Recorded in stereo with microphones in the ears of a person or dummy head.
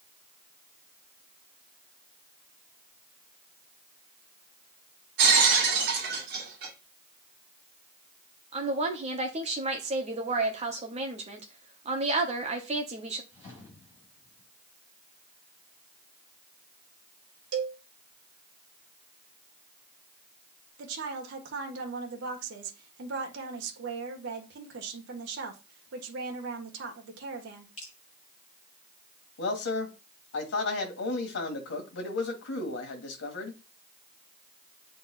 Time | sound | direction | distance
5.2 | breaking glass | 65° right (ahead or behind) | 2 m
8.5 | a woman speaking | 30° right (ahead or behind) | 1.8 m
13.3 | a whoosh | 35° left (ahead or behind) | 7 m
17.5 | a cowbell | 85° right | 1.7 m
20.8 | a woman speaking | 70° right (ahead or behind) | 1.8 m
27.8 | dripping | 45° left (ahead or behind) | 7 m
29.4 | a man speaking | 70° left (ahead or behind) | 2 m